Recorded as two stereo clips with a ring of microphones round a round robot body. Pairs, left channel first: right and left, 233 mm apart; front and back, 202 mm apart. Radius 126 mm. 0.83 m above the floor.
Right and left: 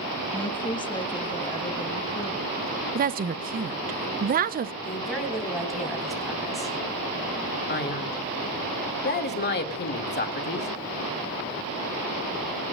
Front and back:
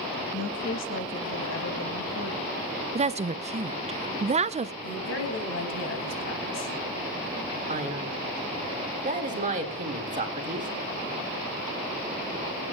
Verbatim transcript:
No face like it had ever been recorded. But as to her character, that of... You have very little idea of his past. I know. That is my opinion, Socrates.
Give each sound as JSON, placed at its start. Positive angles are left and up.
{"t": 0.3, "sound": "a woman speaking", "azimuth_deg": -20, "distance_m": 1.3}
{"t": 3.0, "sound": "a woman speaking", "azimuth_deg": 130, "distance_m": 0.5}
{"t": 4.8, "sound": "a woman speaking", "azimuth_deg": 0, "distance_m": 3.5}
{"t": 7.7, "sound": "a man speaking", "azimuth_deg": -130, "distance_m": 1.7}